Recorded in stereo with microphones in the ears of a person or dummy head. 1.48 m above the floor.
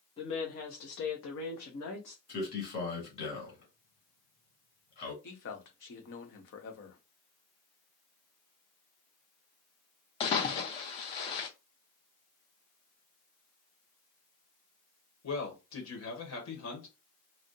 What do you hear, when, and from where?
0.2 s a woman speaking: 30° left (ahead or behind), 0.9 m; by 2.2 s 50° left (ahead or behind), 1.0 m
2.3 s a man speaking: 45° left (ahead or behind), 1.4 m
5.2 s a man speaking: 60° left (ahead or behind), 0.9 m
10.2 s a splash: 30° left (ahead or behind), 0.7 m
15.2 s a man speaking: 75° left (ahead or behind), 1.1 m